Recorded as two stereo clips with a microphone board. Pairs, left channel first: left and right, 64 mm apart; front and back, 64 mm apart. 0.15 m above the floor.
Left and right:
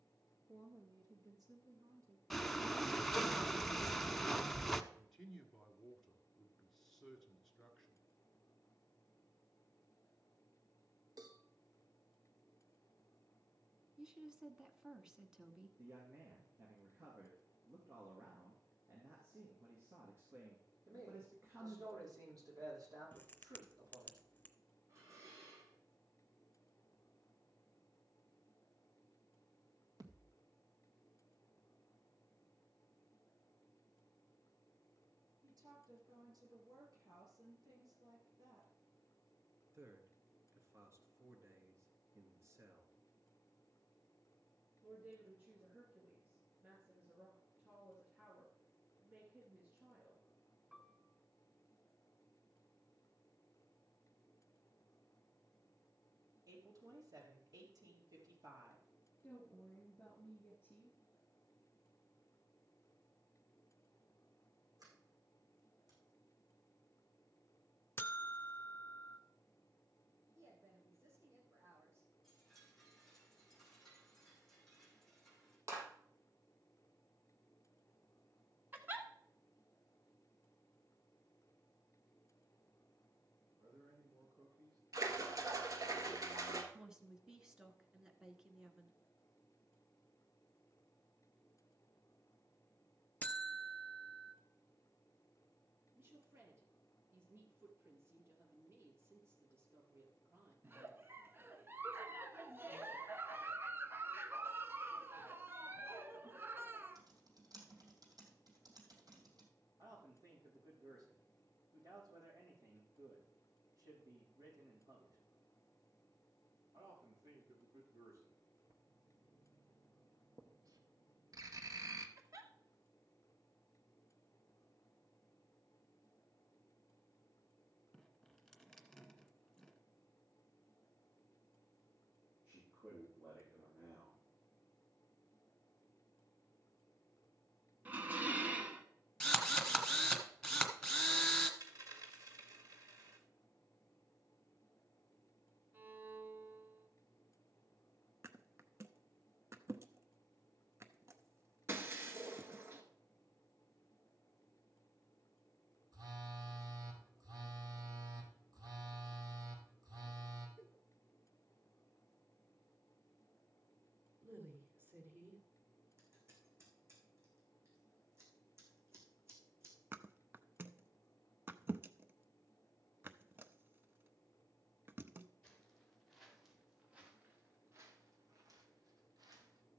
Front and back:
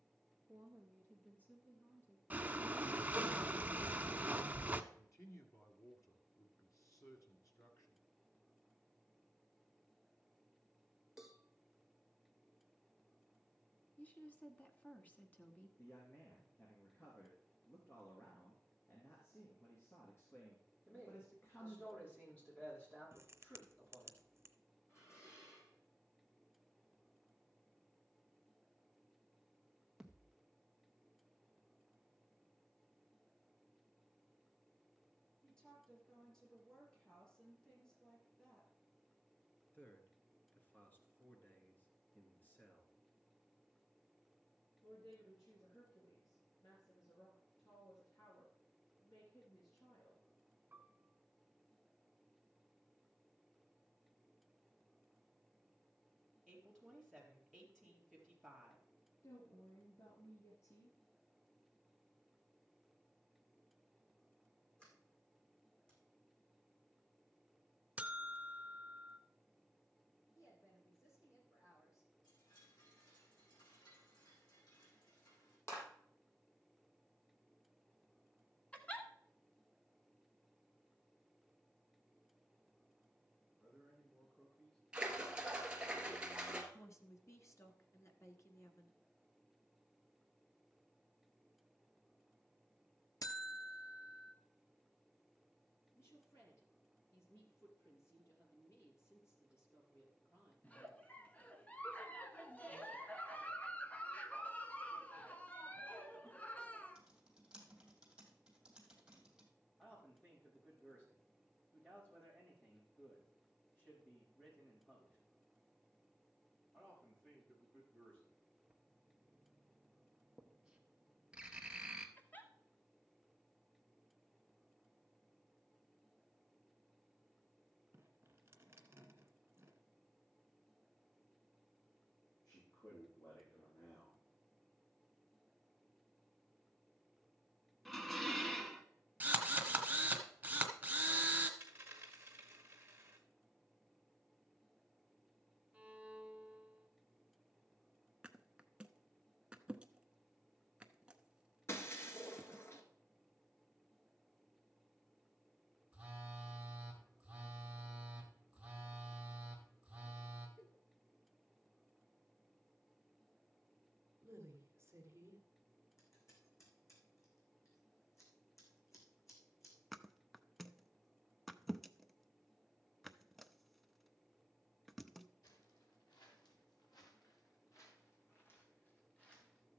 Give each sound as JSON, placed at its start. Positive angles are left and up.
{"t": 0.5, "sound": "a woman speaking", "azimuth_deg": -90, "distance_m": 2.0}
{"t": 2.3, "sound": "breathing", "azimuth_deg": 170, "distance_m": 0.6}
{"t": 4.9, "sound": "a man speaking", "azimuth_deg": 10, "distance_m": 1.6}
{"t": 11.2, "sound": "a cowbell", "azimuth_deg": -95, "distance_m": 1.7}
{"t": 14.0, "sound": "a woman speaking", "azimuth_deg": -20, "distance_m": 1.1}
{"t": 15.8, "sound": "a man speaking", "azimuth_deg": -45, "distance_m": 2.5}
{"t": 20.9, "sound": "a man speaking", "azimuth_deg": -65, "distance_m": 6.5}
{"t": 23.1, "sound": "a crack", "azimuth_deg": 150, "distance_m": 0.7}
{"t": 24.9, "sound": "dishes clattering", "azimuth_deg": -45, "distance_m": 4.0}
{"t": 30.0, "sound": "a thud", "azimuth_deg": -95, "distance_m": 1.7}
{"t": 35.4, "sound": "a woman speaking", "azimuth_deg": -75, "distance_m": 7.5}
{"t": 39.7, "sound": "a man speaking", "azimuth_deg": -55, "distance_m": 2.0}
{"t": 44.8, "sound": "a woman speaking", "azimuth_deg": -25, "distance_m": 3.5}
{"t": 50.7, "sound": "a piano", "azimuth_deg": 170, "distance_m": 1.6}
{"t": 56.5, "sound": "a woman speaking", "azimuth_deg": -80, "distance_m": 3.5}
{"t": 59.2, "sound": "a woman speaking", "azimuth_deg": 35, "distance_m": 3.5}
{"t": 64.8, "sound": "a sliding door", "azimuth_deg": -70, "distance_m": 5.5}
{"t": 68.0, "sound": "a buzzer", "azimuth_deg": 120, "distance_m": 0.6}
{"t": 70.3, "sound": "a woman speaking", "azimuth_deg": -40, "distance_m": 5.5}
{"t": 72.2, "sound": "a chime", "azimuth_deg": 5, "distance_m": 5.5}
{"t": 75.7, "sound": "a clap", "azimuth_deg": -45, "distance_m": 4.0}
{"t": 78.7, "sound": "a giggle", "azimuth_deg": -55, "distance_m": 1.3}
{"t": 83.6, "sound": "a man speaking", "azimuth_deg": -80, "distance_m": 6.5}
{"t": 84.9, "sound": "a splash", "azimuth_deg": -105, "distance_m": 1.6}
{"t": 86.7, "sound": "a woman speaking", "azimuth_deg": -15, "distance_m": 1.5}
{"t": 93.2, "sound": "a buzzer", "azimuth_deg": 25, "distance_m": 0.7}
{"t": 96.0, "sound": "a woman speaking", "azimuth_deg": -40, "distance_m": 3.5}
{"t": 100.6, "sound": "a giggle", "azimuth_deg": -55, "distance_m": 0.9}
{"t": 107.0, "sound": "typing on a keyboard", "azimuth_deg": -100, "distance_m": 3.0}
{"t": 109.8, "sound": "a man speaking", "azimuth_deg": -60, "distance_m": 6.5}
{"t": 116.7, "sound": "a man speaking", "azimuth_deg": -60, "distance_m": 7.5}
{"t": 118.7, "sound": "writing", "azimuth_deg": -105, "distance_m": 1.1}
{"t": 122.2, "sound": "a giggle", "azimuth_deg": -60, "distance_m": 1.0}
{"t": 127.9, "sound": "dripping", "azimuth_deg": 170, "distance_m": 1.7}
{"t": 132.4, "sound": "a man speaking", "azimuth_deg": -25, "distance_m": 8.0}
{"t": 137.8, "sound": "dishes clattering", "azimuth_deg": -80, "distance_m": 1.0}
{"t": 139.2, "sound": "a drill", "azimuth_deg": 155, "distance_m": 1.3}
{"t": 141.6, "sound": "a dropped coin", "azimuth_deg": -120, "distance_m": 1.9}
{"t": 145.7, "sound": "a violin", "azimuth_deg": -125, "distance_m": 0.6}
{"t": 148.2, "sound": "a thud", "azimuth_deg": -110, "distance_m": 0.7}
{"t": 151.7, "sound": "breaking glass", "azimuth_deg": -45, "distance_m": 1.3}
{"t": 155.9, "sound": "a phone buzzing", "azimuth_deg": -105, "distance_m": 2.5}
{"t": 160.6, "sound": "a giggle", "azimuth_deg": 35, "distance_m": 1.3}
{"t": 164.2, "sound": "a woman speaking", "azimuth_deg": -140, "distance_m": 2.0}
{"t": 166.0, "sound": "scissors", "azimuth_deg": -40, "distance_m": 3.5}
{"t": 169.9, "sound": "a thud", "azimuth_deg": -85, "distance_m": 0.5}
{"t": 175.4, "sound": "footsteps", "azimuth_deg": 15, "distance_m": 4.0}